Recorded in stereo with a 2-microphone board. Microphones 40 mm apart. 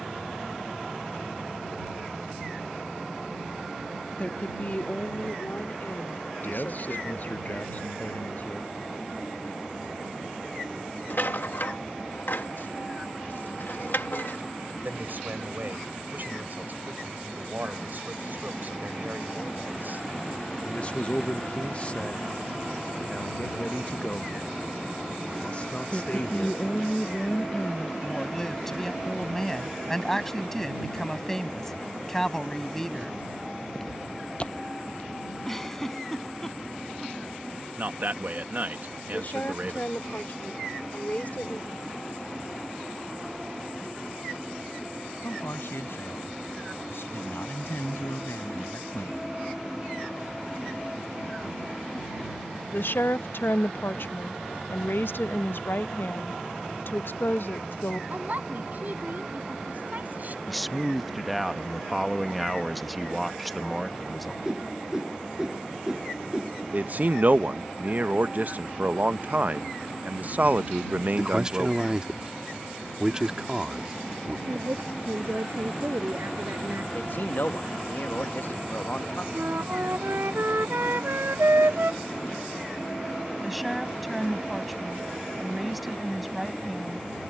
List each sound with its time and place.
4.2 s a woman speaking: 35° left (ahead or behind); by 7.4 s 65° left (ahead or behind)
6.4 s a man speaking: 45° left (ahead or behind)
11.1 s a rattle: 60° left (ahead or behind)
14.8 s a man speaking: 55° right (ahead or behind)
20.6 s a man speaking: 35° left (ahead or behind)
25.9 s a woman speaking: 20° left (ahead or behind)
28.0 s a woman speaking: 10° left (ahead or behind)
33.8 s footsteps: 10° left (ahead or behind); by 35.1 s 40° left (ahead or behind)
35.4 s a giggle: 10° left (ahead or behind)
37.8 s a man speaking: 50° right (ahead or behind)
39.1 s a woman speaking: 50° left (ahead or behind)
45.2 s a man speaking: 80° left
52.7 s a woman speaking: 65° left (ahead or behind)
58.1 s a woman speaking: 45° right (ahead or behind)
60.5 s a man speaking: centre (ahead or behind)
64.4 s a whoosh: 15° right (ahead or behind)
66.7 s a man speaking: 45° right (ahead or behind)
71.2 s a man speaking: 20° right (ahead or behind)
74.5 s a woman speaking: 75° right (ahead or behind)
76.9 s a man speaking: 60° left (ahead or behind)
79.3 s a flute: 85° right
83.4 s a woman speaking: 5° right (ahead or behind)